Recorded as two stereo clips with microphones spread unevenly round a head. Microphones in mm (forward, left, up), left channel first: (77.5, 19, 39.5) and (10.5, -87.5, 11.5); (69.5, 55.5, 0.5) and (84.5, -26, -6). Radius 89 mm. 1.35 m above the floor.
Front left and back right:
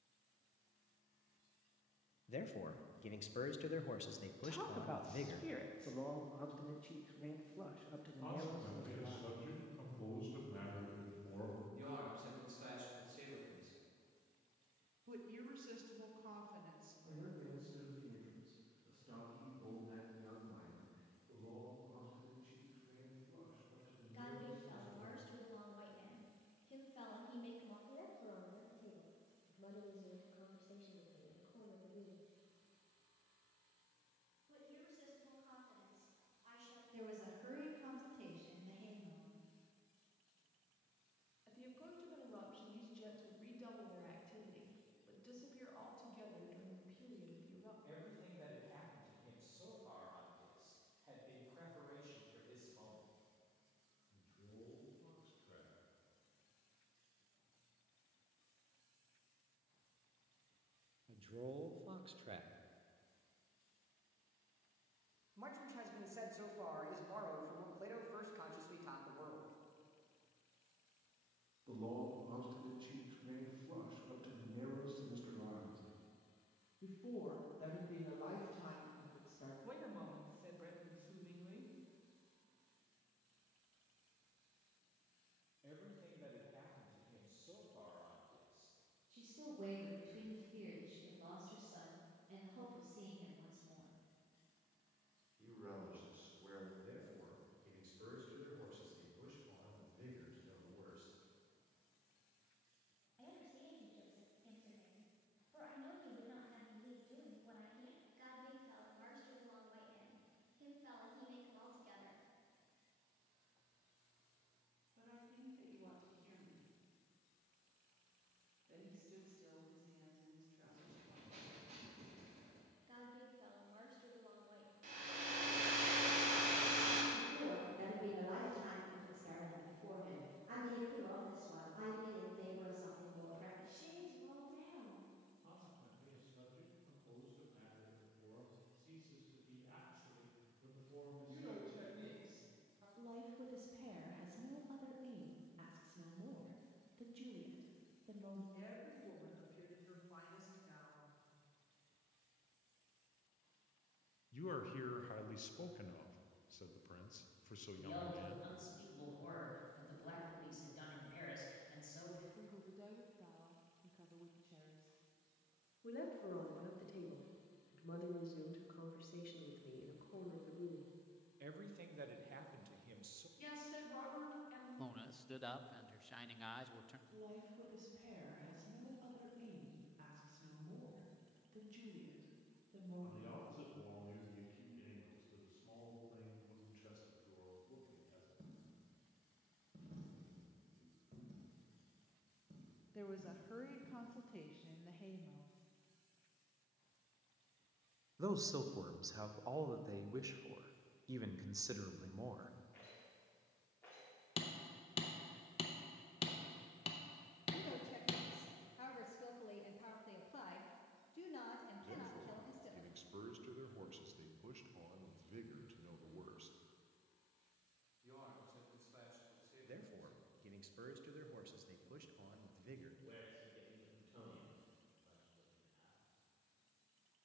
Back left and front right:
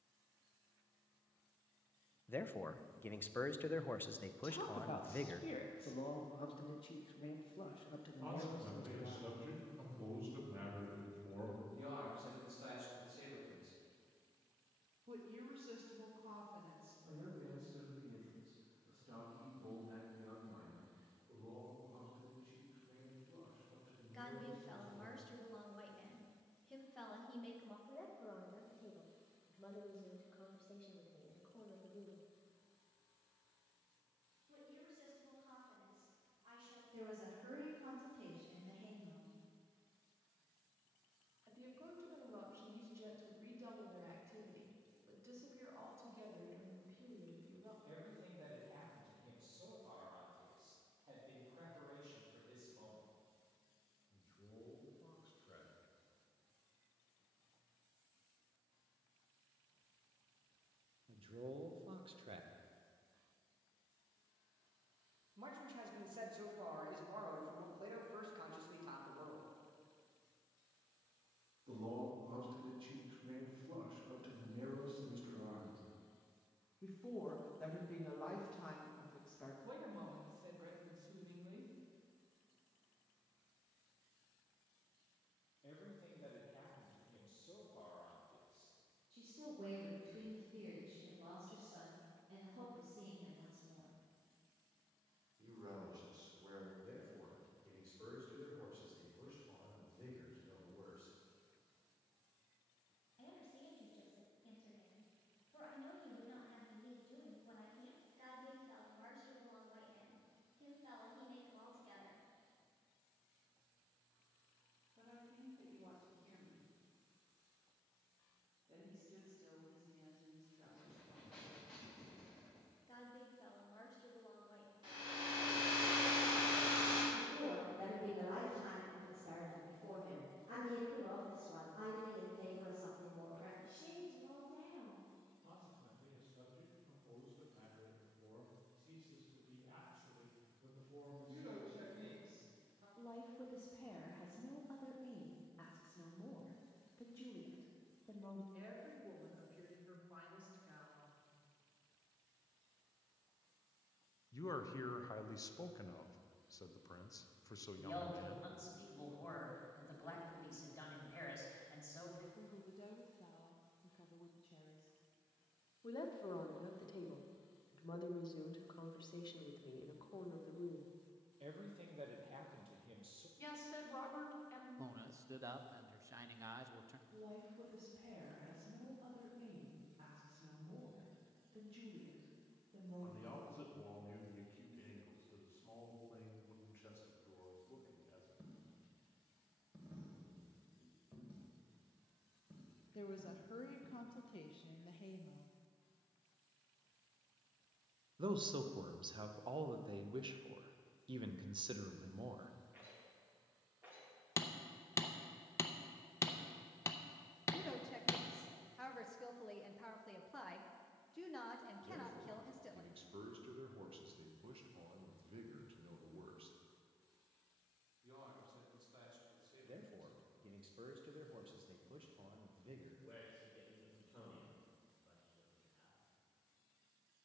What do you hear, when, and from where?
2.3 s a man speaking: 35° left, 0.6 m
4.4 s a woman speaking: 145° left, 0.6 m
5.8 s a man speaking: 140° left, 0.7 m
8.2 s a man speaking: 20° right, 2.5 m
11.8 s a man speaking: 120° right, 2.5 m
15.1 s a woman speaking: 115° right, 1.4 m
17.0 s a man speaking: 85° right, 2.5 m
21.3 s a man speaking: 140° right, 3.5 m
24.1 s a woman speaking: 15° left, 1.3 m
27.9 s a woman speaking: 25° left, 1.4 m
34.5 s a woman speaking: 95° right, 4 m
36.9 s a woman speaking: 105° right, 2.5 m
41.5 s a woman speaking: 25° right, 3 m
47.8 s a man speaking: 55° right, 2.5 m
54.1 s a man speaking: 50° left, 2.0 m
61.1 s a man speaking: 75° right, 0.7 m
65.4 s a man speaking: 55° right, 1.7 m
71.7 s a man speaking: 70° right, 2 m
76.8 s a woman speaking: 20° left, 1.4 m
79.6 s a man speaking: 45° right, 2 m
85.6 s a man speaking: 165° left, 1.0 m
89.1 s a woman speaking: 100° right, 1.7 m
95.4 s a man speaking: 45° right, 3.5 m
96.8 s a man speaking: 150° right, 4 m
103.2 s a woman speaking: 145° left, 1.3 m
108.2 s a woman speaking: 120° right, 3 m
115.0 s a woman speaking: 135° right, 3.5 m
120.6 s breathing: 175° right, 1.3 m
122.9 s a woman speaking: 170° left, 1.2 m
124.8 s a hair dryer: 140° right, 1.6 m
127.1 s a woman speaking: 110° right, 2.5 m
133.6 s a woman speaking: 145° right, 2.5 m
135.4 s a man speaking: 110° right, 4 m
141.3 s a woman speaking: 70° right, 1.8 m
143.0 s a woman speaking: 175° left, 1.2 m
148.5 s a woman speaking: 10° right, 3.5 m
154.3 s a man speaking: 65° left, 0.7 m
157.8 s a man speaking: 40° left, 3 m
162.3 s a woman speaking: 160° left, 0.6 m
165.8 s a woman speaking: 70° left, 1.0 m
171.4 s a man speaking: 130° right, 0.8 m
173.4 s a woman speaking: 45° left, 2 m
174.8 s a man speaking: 40° right, 0.6 m
177.1 s a woman speaking: 110° right, 2 m
183.0 s a man speaking: 40° left, 1.8 m
188.4 s a dropped coin: 150° right, 1.3 m
192.9 s a woman speaking: 140° left, 0.6 m
198.2 s a man speaking: 55° right, 0.6 m
202.7 s a rattle: 15° right, 3 m
204.4 s hammering: 50° left, 0.7 m
207.5 s a woman speaking: 15° left, 0.8 m
211.8 s a man speaking: 85° right, 0.9 m
218.0 s a man speaking: 55° right, 2.5 m
219.6 s a man speaking: 130° right, 0.7 m
223.0 s a man speaking: 170° right, 2.5 m